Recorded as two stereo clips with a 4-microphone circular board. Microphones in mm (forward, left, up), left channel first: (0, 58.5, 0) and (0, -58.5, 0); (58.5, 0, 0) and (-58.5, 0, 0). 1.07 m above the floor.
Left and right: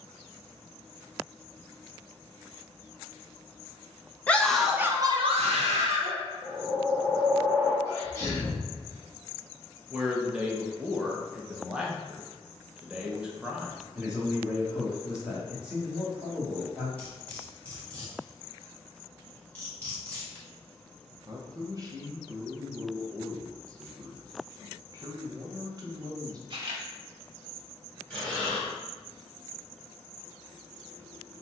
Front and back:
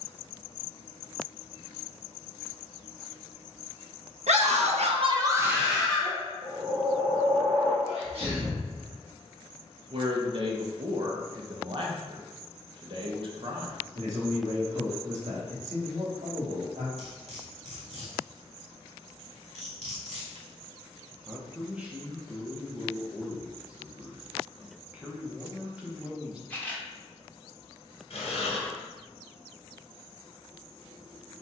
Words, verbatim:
Where the day before had been laughter, today was crying. And his only way of hope was that it seemed more probable that... After the sheep already well oiled, carry one or two wells.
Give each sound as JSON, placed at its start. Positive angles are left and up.
{"t": 4.3, "sound": "a scream", "azimuth_deg": 170, "distance_m": 0.9}
{"t": 6.4, "sound": "a whoosh", "azimuth_deg": -165, "distance_m": 1.5}
{"t": 7.8, "sound": "a sneeze", "azimuth_deg": 155, "distance_m": 1.7}
{"t": 9.9, "sound": "a man speaking", "azimuth_deg": -170, "distance_m": 0.8}
{"t": 13.9, "sound": "a man speaking", "azimuth_deg": -170, "distance_m": 1.7}
{"t": 17.0, "sound": "cutlery clinking", "azimuth_deg": 165, "distance_m": 1.5}
{"t": 21.3, "sound": "a man speaking", "azimuth_deg": -105, "distance_m": 0.9}
{"t": 26.5, "sound": "a camera shutter", "azimuth_deg": -70, "distance_m": 0.8}
{"t": 28.1, "sound": "breathing", "azimuth_deg": 10, "distance_m": 1.1}